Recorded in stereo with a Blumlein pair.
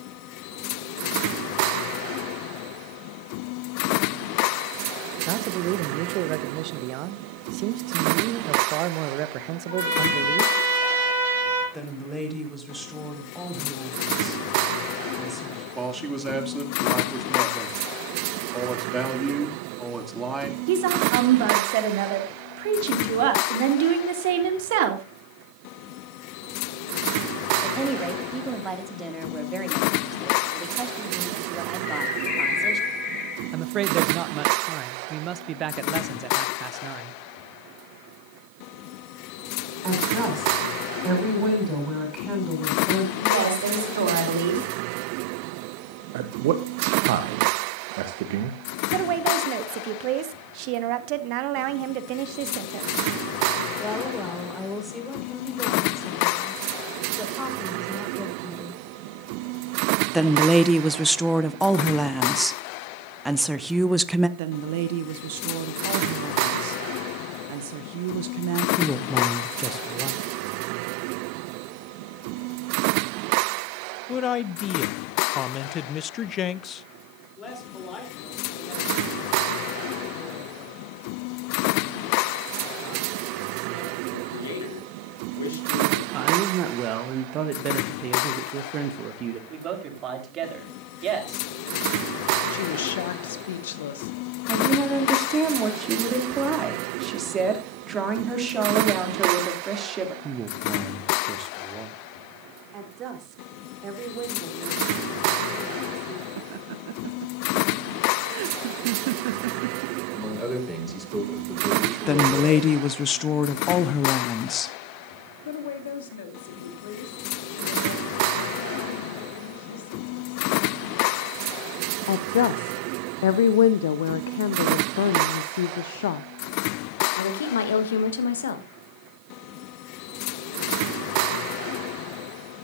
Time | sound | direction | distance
5.2 | a man speaking | 40° right | 1.0 m
9.7 | a trumpet | 65° right | 4.5 m
11.7 | a woman speaking | straight ahead | 4.5 m
15.8 | a man speaking | 10° right | 2.5 m
20.7 | a woman speaking | 50° right | 2.5 m
27.6 | a woman speaking | 15° right | 2.5 m
31.8 | a bird | 35° left | 4.5 m
33.5 | a man speaking | 30° right | 0.7 m
39.8 | a woman speaking | 25° right | 5 m
43.1 | a woman speaking | 65° right | 5 m
46.1 | a man speaking | 55° right | 1.1 m
48.9 | a woman speaking | 45° right | 1.5 m
53.8 | a woman speaking | 10° left | 5 m
60.1 | a woman speaking | 5° right | 0.8 m
64.4 | a woman speaking | 50° right | 1.0 m
68.8 | a man speaking | 10° left | 1.0 m
74.1 | a man speaking | 30° left | 0.5 m
77.4 | a man speaking | 25° left | 4 m
84.1 | a man speaking | 65° left | 2.5 m
86.1 | a man speaking | 35° right | 1.3 m
89.5 | a man speaking | 30° right | 4.5 m
92.5 | a woman speaking | 60° left | 1.4 m
94.5 | a woman speaking | 20° right | 3 m
100.2 | a man speaking | 25° right | 1.1 m
102.7 | a woman speaking | 30° right | 3.5 m
106.4 | laughter | 50° right | 0.8 m
110.1 | a man speaking | straight ahead | 5 m
112.1 | a woman speaking | 30° left | 0.7 m
115.4 | a woman speaking | 60° left | 2.5 m
122.1 | a woman speaking | 60° left | 0.6 m
127.2 | a woman speaking | 65° left | 1.5 m